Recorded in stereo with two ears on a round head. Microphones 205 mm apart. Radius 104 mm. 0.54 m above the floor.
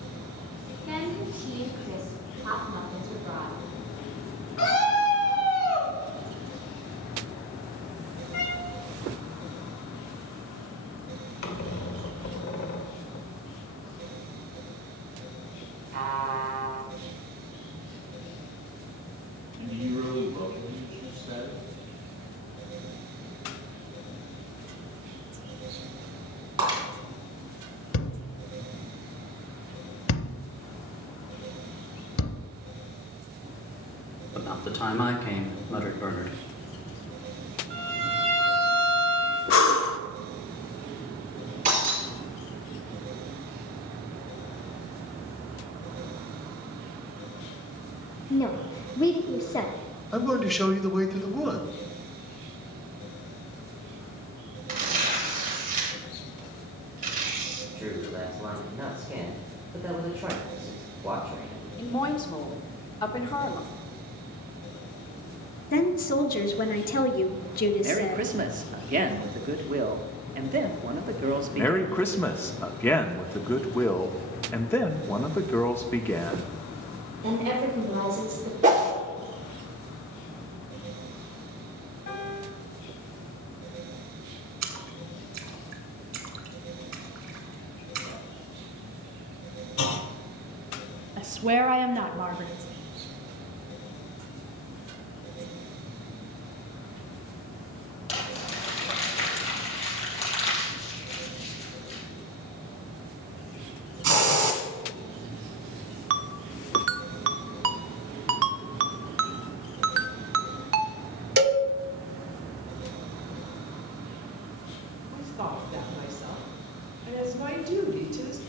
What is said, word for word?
Candy, she and Chris have nothing to bribe. Do you really love me, she said. But not the time I came, muttered Bernard. No, read it yourself. I'm going to show you the way through the wood. True, the lad's line did not scan, but that was a trifle since watch ran. In Moinsville, up in Harlem. Then soldiers when I tell you, Judas Merry said. Merry Christmas, again with a good will. And then one of the girls began. Merry Christmas, again with a good will. And then one of the girls began. And everything rises the... I swear I am not, Margaret. Thought of that myself, and as my duty to this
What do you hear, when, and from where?
0.9 s a woman speaking: 5° right (ahead or behind), 4 m; by 3.5 s 25° right (ahead or behind), 5 m
4.6 s a scream: 70° left (ahead or behind), 4 m
8.3 s a violin: 75° left (ahead or behind), 3.5 m
11.4 s a squeak: 45° left (ahead or behind), 1.0 m
15.9 s a trumpet: 70° right (ahead or behind), 1.2 m
19.6 s a man speaking: 25° right (ahead or behind), 4.5 m
26.6 s breaking glass: 20° right (ahead or behind), 3 m
27.9 s a thud: 65° left (ahead or behind), 0.7 m
34.4 s a man speaking: 15° left (ahead or behind), 1.4 m
37.7 s a violin: 35° right (ahead or behind), 4.5 m
39.5 s breathing: 60° left (ahead or behind), 0.5 m
41.6 s breaking glass: 35° right (ahead or behind), 4 m
48.3 s a woman speaking: 15° left (ahead or behind), 0.8 m
50.1 s a man speaking: centre (ahead or behind), 1.2 m
54.7 s tearing paper: 35° right (ahead or behind), 1.3 m
57.8 s a man speaking: 10° right (ahead or behind), 1.6 m
61.8 s a woman speaking: 20° left (ahead or behind), 1.1 m
65.7 s a woman speaking: 40° left (ahead or behind), 0.9 m
67.8 s a man speaking: 35° right (ahead or behind), 0.9 m
71.5 s a man speaking: 10° left (ahead or behind), 0.7 m
77.2 s a woman speaking: 40° right (ahead or behind), 2 m
78.6 s a whoosh: 30° right (ahead or behind), 1.3 m
82.1 s a piano: 40° left (ahead or behind), 2 m
84.6 s a splash: 85° right, 1.7 m
89.8 s a clunk: 65° left (ahead or behind), 1.0 m
91.2 s a woman speaking: 35° right (ahead or behind), 0.7 m
98.1 s crumpling: 25° left (ahead or behind), 3.5 m
104.0 s a hiss: 70° right (ahead or behind), 1.9 m
106.1 s a ringtone: 60° right (ahead or behind), 0.5 m
111.4 s a cowbell: 50° right (ahead or behind), 0.8 m
115.1 s a woman speaking: 30° right (ahead or behind), 1.5 m